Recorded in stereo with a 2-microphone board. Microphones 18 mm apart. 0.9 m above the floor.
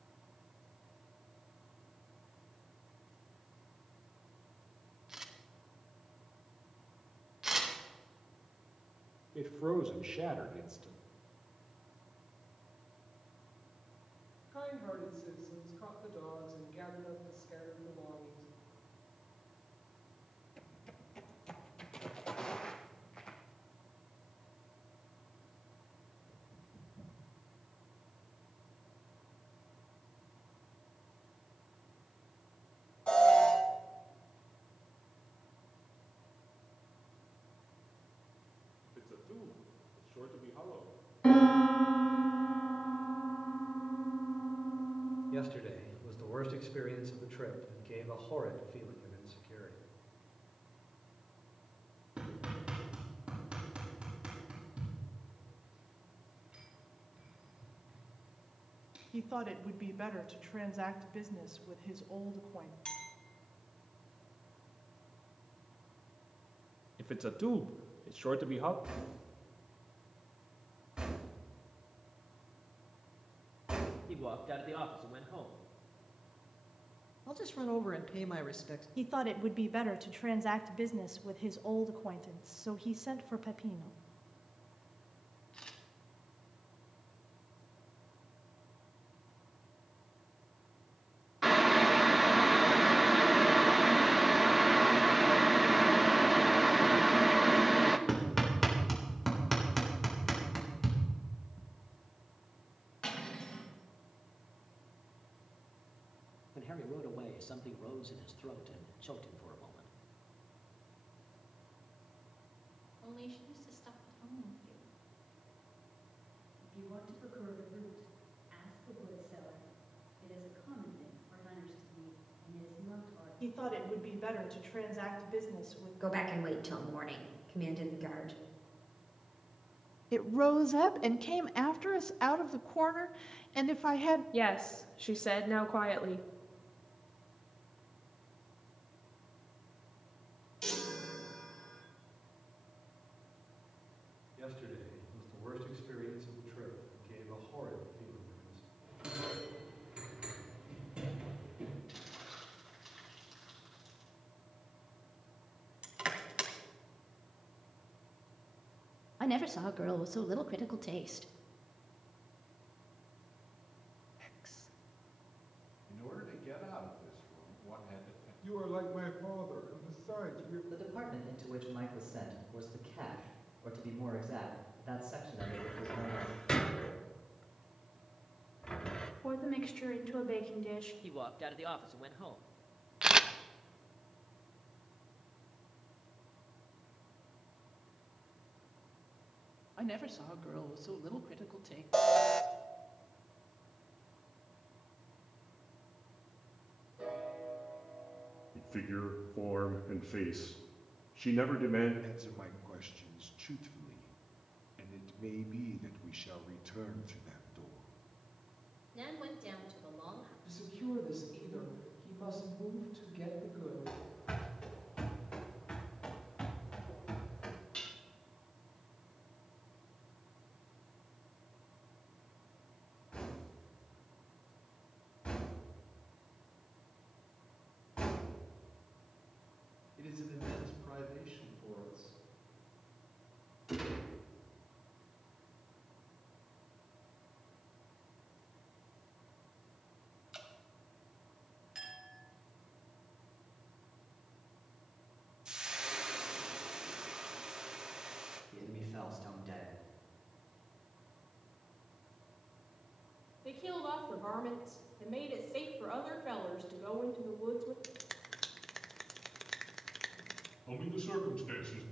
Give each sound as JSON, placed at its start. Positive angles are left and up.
{"t": 5.1, "sound": "a camera shutter", "side_deg": -30, "distance_m": 1.9}
{"t": 7.4, "sound": "a camera shutter", "side_deg": -25, "distance_m": 4.0}
{"t": 9.3, "sound": "a man speaking", "side_deg": -35, "distance_m": 1.8}
{"t": 14.5, "sound": "a woman speaking", "side_deg": 45, "distance_m": 5.5}
{"t": 20.6, "sound": "footsteps", "side_deg": 25, "distance_m": 0.9}
{"t": 26.3, "sound": "knocking", "side_deg": 85, "distance_m": 8.5}
{"t": 33.1, "sound": "an alarm", "side_deg": 85, "distance_m": 5.0}
{"t": 38.8, "sound": "a man speaking", "side_deg": 0, "distance_m": 1.9}
{"t": 41.2, "sound": "a piano", "side_deg": 90, "distance_m": 5.0}
{"t": 45.3, "sound": "a man speaking", "side_deg": 45, "distance_m": 2.5}
{"t": 52.2, "sound": "hammering", "side_deg": -75, "distance_m": 8.5}
{"t": 59.1, "sound": "a woman speaking", "side_deg": -35, "distance_m": 1.3}
{"t": 62.9, "sound": "a clink", "side_deg": 60, "distance_m": 3.5}
{"t": 67.0, "sound": "a man speaking", "side_deg": -35, "distance_m": 0.9}
{"t": 68.8, "sound": "knocking", "side_deg": -55, "distance_m": 2.5}
{"t": 74.1, "sound": "a man speaking", "side_deg": -45, "distance_m": 1.7}
{"t": 77.3, "sound": "a man speaking", "side_deg": 45, "distance_m": 0.9}
{"t": 79.0, "sound": "a woman speaking", "side_deg": -25, "distance_m": 1.0}
{"t": 85.5, "sound": "a camera shutter", "side_deg": 65, "distance_m": 1.9}
{"t": 91.4, "sound": "boiling", "side_deg": -5, "distance_m": 1.1}
{"t": 98.1, "sound": "hammering", "side_deg": 10, "distance_m": 3.5}
{"t": 101.6, "sound": "ticking", "side_deg": 30, "distance_m": 2.0}
{"t": 103.0, "sound": "cutlery clinking", "side_deg": 55, "distance_m": 6.0}
{"t": 106.5, "sound": "a man speaking", "side_deg": 70, "distance_m": 2.0}
{"t": 113.0, "sound": "a woman speaking", "side_deg": 20, "distance_m": 3.0}
{"t": 116.6, "sound": "a woman speaking", "side_deg": -45, "distance_m": 8.5}
{"t": 123.4, "sound": "a woman speaking", "side_deg": 40, "distance_m": 4.0}
{"t": 126.0, "sound": "a woman speaking", "side_deg": 10, "distance_m": 2.5}
{"t": 130.1, "sound": "a woman speaking", "side_deg": 40, "distance_m": 0.6}
{"t": 134.3, "sound": "a woman speaking", "side_deg": 50, "distance_m": 1.2}
{"t": 140.6, "sound": "a chime", "side_deg": 40, "distance_m": 3.0}
{"t": 144.4, "sound": "a man speaking", "side_deg": -45, "distance_m": 7.0}
{"t": 148.8, "sound": "a bell", "side_deg": -60, "distance_m": 8.0}
{"t": 151.9, "sound": "crumpling", "side_deg": -5, "distance_m": 7.5}
{"t": 155.8, "sound": "crushing", "side_deg": -80, "distance_m": 2.5}
{"t": 159.2, "sound": "a woman speaking", "side_deg": 10, "distance_m": 0.9}
{"t": 164.2, "sound": "whispering", "side_deg": 20, "distance_m": 0.8}
{"t": 165.9, "sound": "a man speaking", "side_deg": 75, "distance_m": 4.5}
{"t": 168.4, "sound": "a man speaking", "side_deg": 25, "distance_m": 3.0}
{"t": 170.7, "sound": "a man speaking", "side_deg": -70, "distance_m": 3.5}
{"t": 175.4, "sound": "a cupboard door", "side_deg": 45, "distance_m": 1.2}
{"t": 179.2, "sound": "a woman speaking", "side_deg": 60, "distance_m": 2.5}
{"t": 181.0, "sound": "a man speaking", "side_deg": 10, "distance_m": 0.9}
{"t": 183.0, "sound": "a camera shutter", "side_deg": -40, "distance_m": 0.6}
{"t": 189.8, "sound": "a woman speaking", "side_deg": 0, "distance_m": 1.6}
{"t": 191.9, "sound": "an alarm", "side_deg": 30, "distance_m": 0.8}
{"t": 197.0, "sound": "a piano", "side_deg": -85, "distance_m": 7.0}
{"t": 198.6, "sound": "a man speaking", "side_deg": 30, "distance_m": 1.3}
{"t": 202.0, "sound": "a man speaking", "side_deg": -50, "distance_m": 1.8}
{"t": 208.9, "sound": "a woman speaking", "side_deg": -65, "distance_m": 3.5}
{"t": 210.4, "sound": "a woman speaking", "side_deg": 20, "distance_m": 5.5}
{"t": 213.9, "sound": "running footsteps", "side_deg": 80, "distance_m": 5.0}
{"t": 217.7, "sound": "dishes clattering", "side_deg": 70, "distance_m": 8.0}
{"t": 223.1, "sound": "knocking", "side_deg": 90, "distance_m": 4.0}
{"t": 230.0, "sound": "a man speaking", "side_deg": -70, "distance_m": 7.5}
{"t": 233.7, "sound": "a gunshot", "side_deg": -10, "distance_m": 7.0}
{"t": 240.3, "sound": "dripping", "side_deg": -30, "distance_m": 2.0}
{"t": 241.8, "sound": "a clink", "side_deg": -20, "distance_m": 7.0}
{"t": 245.4, "sound": "frying", "side_deg": -50, "distance_m": 1.8}
{"t": 248.5, "sound": "a man speaking", "side_deg": -5, "distance_m": 7.5}
{"t": 253.4, "sound": "a woman speaking", "side_deg": 0, "distance_m": 3.0}
{"t": 257.8, "sound": "a finger snap", "side_deg": 20, "distance_m": 0.7}
{"t": 260.7, "sound": "a man speaking", "side_deg": 85, "distance_m": 5.5}